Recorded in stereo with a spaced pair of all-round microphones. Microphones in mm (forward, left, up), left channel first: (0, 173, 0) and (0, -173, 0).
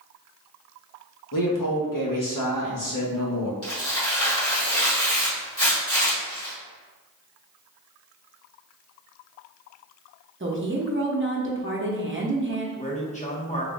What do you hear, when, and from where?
1.3 s a man speaking: 65° left (ahead or behind), 0.9 m
3.6 s tearing paper: 40° left (ahead or behind), 1.5 m
10.4 s a woman speaking: 35° right (ahead or behind), 0.8 m
12.8 s a man speaking: 20° left (ahead or behind), 1.0 m